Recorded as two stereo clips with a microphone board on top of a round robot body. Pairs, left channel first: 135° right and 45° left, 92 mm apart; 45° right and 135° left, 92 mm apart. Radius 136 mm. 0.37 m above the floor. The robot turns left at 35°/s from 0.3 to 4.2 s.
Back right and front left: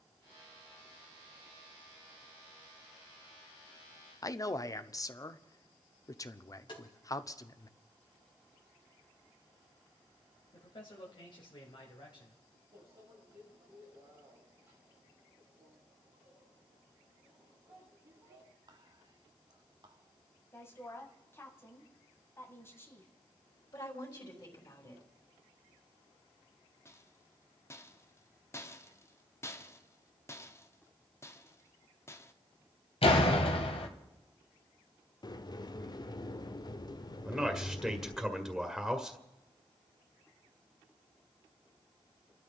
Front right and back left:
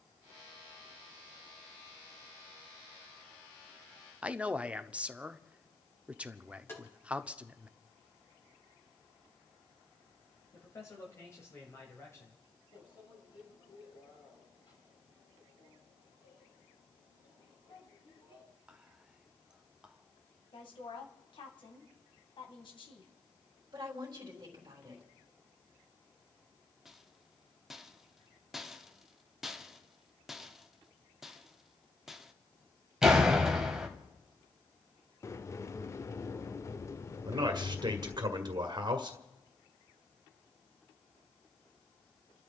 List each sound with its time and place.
4.2 s a man speaking: 155° right, 1.0 m
6.7 s tapping: 110° right, 3.5 m
10.5 s a man speaking: 105° right, 2.5 m
12.7 s a microwave: 20° right, 10 m
18.7 s whispering: 55° left, 2.0 m
20.5 s a woman speaking: 70° right, 2.5 m
23.7 s a woman speaking: 175° right, 3.5 m
26.9 s a rattle: 145° right, 1.2 m
33.0 s a door slam: 140° right, 1.8 m
35.2 s a sliding door: 100° right, 0.9 m
37.2 s a man speaking: 135° left, 1.9 m